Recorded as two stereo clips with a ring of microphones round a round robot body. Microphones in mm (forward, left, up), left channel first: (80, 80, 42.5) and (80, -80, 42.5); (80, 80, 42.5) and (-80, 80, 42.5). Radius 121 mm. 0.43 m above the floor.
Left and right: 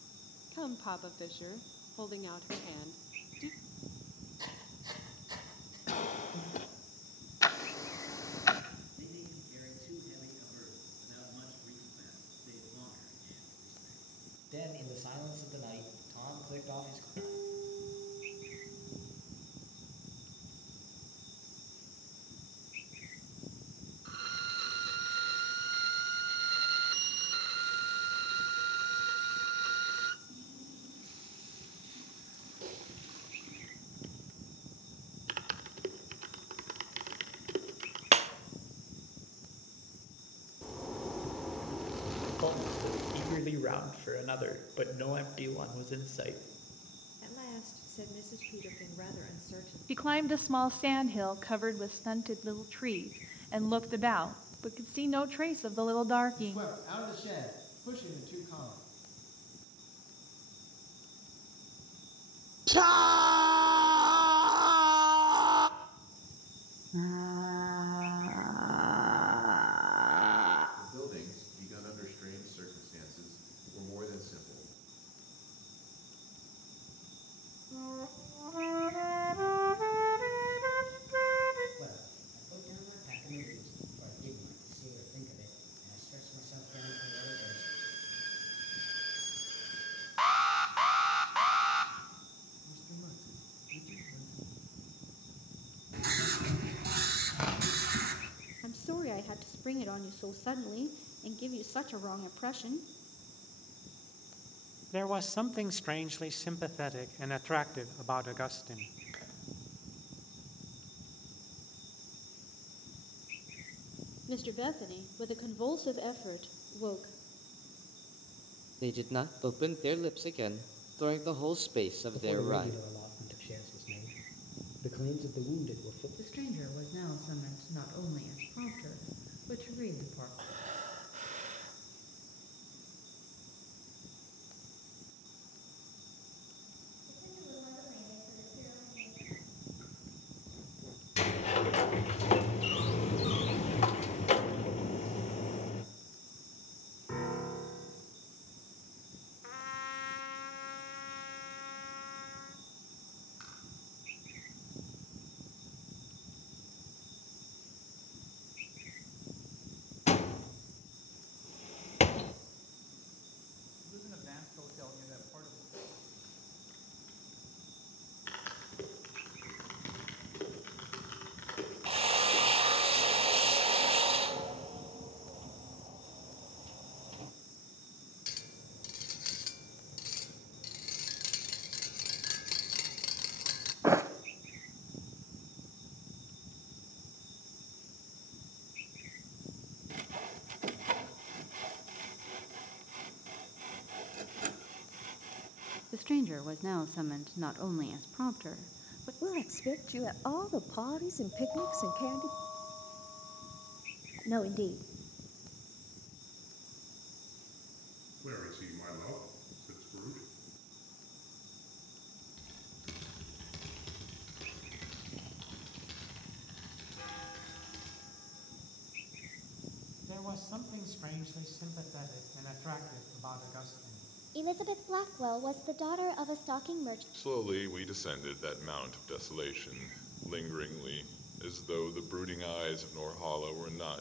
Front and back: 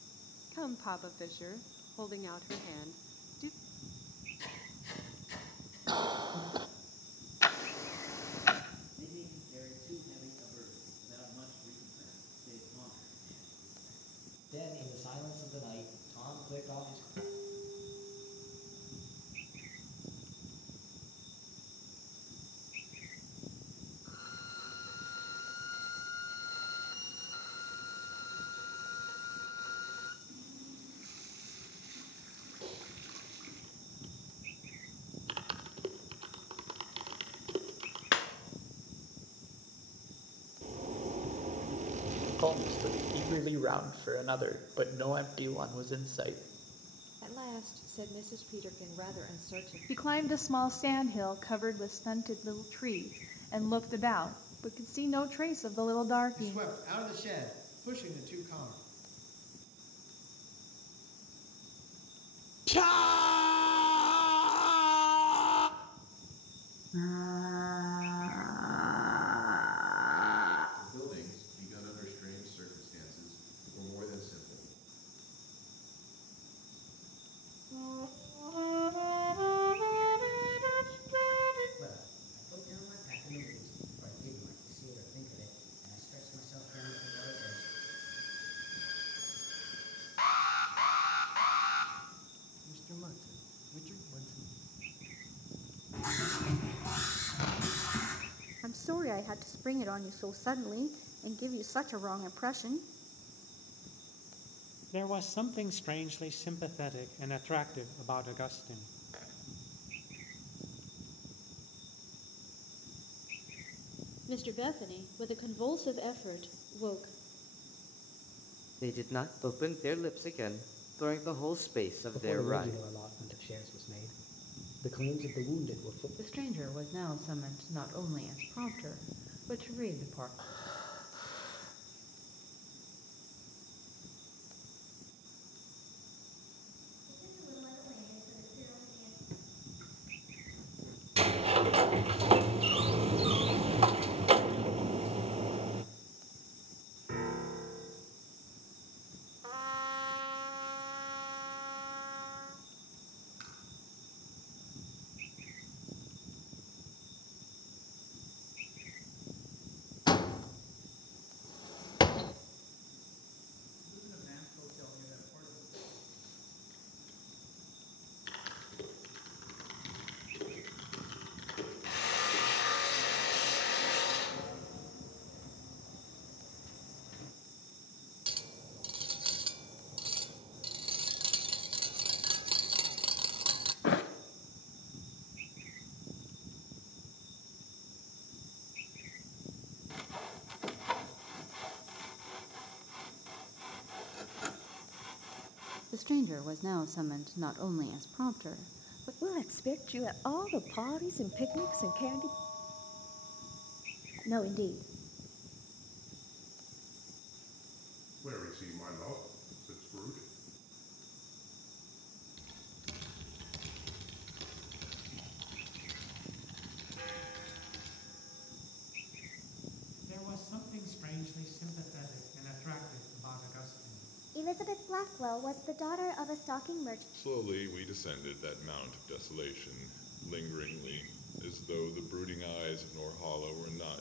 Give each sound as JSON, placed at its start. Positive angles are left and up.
{"t": 0.5, "sound": "a woman speaking", "azimuth_deg": 50, "distance_m": 0.9}
{"t": 2.5, "sound": "a snare drum", "azimuth_deg": -15, "distance_m": 7.5}
{"t": 4.4, "sound": "writing", "azimuth_deg": -25, "distance_m": 5.0}
{"t": 5.9, "sound": "a cough", "azimuth_deg": 125, "distance_m": 1.5}
{"t": 7.4, "sound": "ticking", "azimuth_deg": 50, "distance_m": 1.4}
{"t": 9.0, "sound": "a man speaking", "azimuth_deg": -105, "distance_m": 6.0}
{"t": 14.5, "sound": "a man speaking", "azimuth_deg": -60, "distance_m": 4.5}
{"t": 17.2, "sound": "a guitar", "azimuth_deg": -145, "distance_m": 2.5}
{"t": 24.1, "sound": "a violin", "azimuth_deg": -75, "distance_m": 0.5}
{"t": 30.3, "sound": "a running tap", "azimuth_deg": -155, "distance_m": 3.5}
{"t": 32.6, "sound": "typing on a keyboard", "azimuth_deg": -125, "distance_m": 1.1}
{"t": 38.1, "sound": "breaking glass", "azimuth_deg": -40, "distance_m": 0.9}
{"t": 40.6, "sound": "a zipper", "azimuth_deg": 180, "distance_m": 1.2}
{"t": 42.4, "sound": "a man speaking", "azimuth_deg": 125, "distance_m": 2.0}
{"t": 47.2, "sound": "a woman speaking", "azimuth_deg": 125, "distance_m": 1.4}
{"t": 49.9, "sound": "a woman speaking", "azimuth_deg": -25, "distance_m": 1.0}
{"t": 56.4, "sound": "a man speaking", "azimuth_deg": 155, "distance_m": 4.5}
{"t": 62.7, "sound": "a scream", "azimuth_deg": -35, "distance_m": 1.3}
{"t": 66.9, "sound": "frying", "azimuth_deg": -45, "distance_m": 1.7}
{"t": 70.8, "sound": "a man speaking", "azimuth_deg": -20, "distance_m": 8.0}
{"t": 77.7, "sound": "a flute", "azimuth_deg": -150, "distance_m": 1.1}
{"t": 81.8, "sound": "a man speaking", "azimuth_deg": -45, "distance_m": 8.0}
{"t": 86.7, "sound": "a violin", "azimuth_deg": -45, "distance_m": 7.0}
{"t": 90.2, "sound": "an alarm", "azimuth_deg": 0, "distance_m": 4.0}
{"t": 92.7, "sound": "a man speaking", "azimuth_deg": 90, "distance_m": 3.5}
{"t": 95.9, "sound": "a scream", "azimuth_deg": -80, "distance_m": 4.0}
{"t": 97.3, "sound": "tearing paper", "azimuth_deg": -5, "distance_m": 7.0}
{"t": 98.6, "sound": "a woman speaking", "azimuth_deg": 120, "distance_m": 1.1}
{"t": 104.9, "sound": "a man speaking", "azimuth_deg": 5, "distance_m": 1.0}
{"t": 109.1, "sound": "tapping", "azimuth_deg": -105, "distance_m": 3.0}
{"t": 114.3, "sound": "a woman speaking", "azimuth_deg": 45, "distance_m": 1.5}
{"t": 118.8, "sound": "a man speaking", "azimuth_deg": -70, "distance_m": 1.0}
{"t": 122.1, "sound": "a man speaking", "azimuth_deg": 60, "distance_m": 1.7}
{"t": 126.2, "sound": "a woman speaking", "azimuth_deg": 100, "distance_m": 2.0}
{"t": 130.4, "sound": "breathing", "azimuth_deg": -60, "distance_m": 1.9}
{"t": 137.1, "sound": "a woman speaking", "azimuth_deg": -145, "distance_m": 4.5}
{"t": 139.2, "sound": "footsteps", "azimuth_deg": 170, "distance_m": 2.5}
{"t": 141.2, "sound": "a sliding door", "azimuth_deg": 135, "distance_m": 0.9}
{"t": 147.1, "sound": "a piano", "azimuth_deg": 170, "distance_m": 7.0}
{"t": 149.4, "sound": "a trumpet", "azimuth_deg": 120, "distance_m": 1.0}
{"t": 153.4, "sound": "tapping", "azimuth_deg": 180, "distance_m": 8.5}
{"t": 160.1, "sound": "a door slam", "azimuth_deg": 55, "distance_m": 0.9}
{"t": 163.8, "sound": "a man speaking", "azimuth_deg": -15, "distance_m": 3.5}
{"t": 165.7, "sound": "typing on a keyboard", "azimuth_deg": 15, "distance_m": 6.0}
{"t": 171.8, "sound": "a drill", "azimuth_deg": -35, "distance_m": 1.2}
{"t": 178.3, "sound": "a clink", "azimuth_deg": 125, "distance_m": 0.9}
{"t": 183.8, "sound": "a thud", "azimuth_deg": -15, "distance_m": 0.9}
{"t": 189.9, "sound": "sawing", "azimuth_deg": -90, "distance_m": 0.9}
{"t": 195.9, "sound": "a woman speaking", "azimuth_deg": -160, "distance_m": 0.7}
{"t": 199.2, "sound": "a woman speaking", "azimuth_deg": 55, "distance_m": 0.7}
{"t": 201.3, "sound": "a chime", "azimuth_deg": 175, "distance_m": 3.0}
{"t": 204.2, "sound": "a woman speaking", "azimuth_deg": 35, "distance_m": 1.1}
{"t": 208.2, "sound": "a man speaking", "azimuth_deg": -90, "distance_m": 5.0}
{"t": 212.4, "sound": "typing on a keyboard", "azimuth_deg": 180, "distance_m": 5.0}
{"t": 217.0, "sound": "a bell", "azimuth_deg": 160, "distance_m": 6.0}
{"t": 220.1, "sound": "a man speaking", "azimuth_deg": -25, "distance_m": 5.0}
{"t": 224.3, "sound": "a woman speaking", "azimuth_deg": -60, "distance_m": 1.1}
{"t": 227.1, "sound": "a man speaking", "azimuth_deg": 0, "distance_m": 1.9}